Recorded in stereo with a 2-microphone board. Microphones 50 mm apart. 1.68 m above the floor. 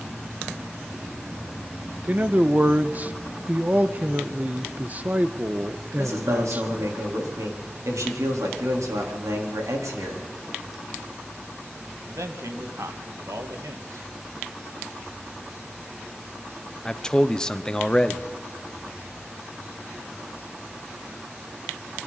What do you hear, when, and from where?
2.1 s a man speaking: 35° right (ahead or behind), 0.9 m
6.0 s a man speaking: 80° right, 4 m
12.1 s a man speaking: 85° right, 2 m
16.9 s a man speaking: 15° left (ahead or behind), 0.8 m